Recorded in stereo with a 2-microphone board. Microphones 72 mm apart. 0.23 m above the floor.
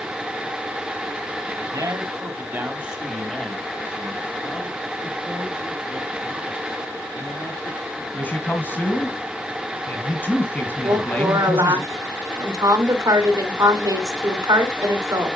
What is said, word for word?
Now it's filtered downstream and you should come soon. Yeah, you too think you will blame. Dora laughed, and Tom departed in hot haste to impart an insult.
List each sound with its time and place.
1.7 s a man speaking: 50° right (ahead or behind), 2.5 m; by 9.1 s 75° left (ahead or behind), 7 m
8.1 s a man speaking: 25° left (ahead or behind), 2 m
10.8 s a woman speaking: 55° right (ahead or behind), 3 m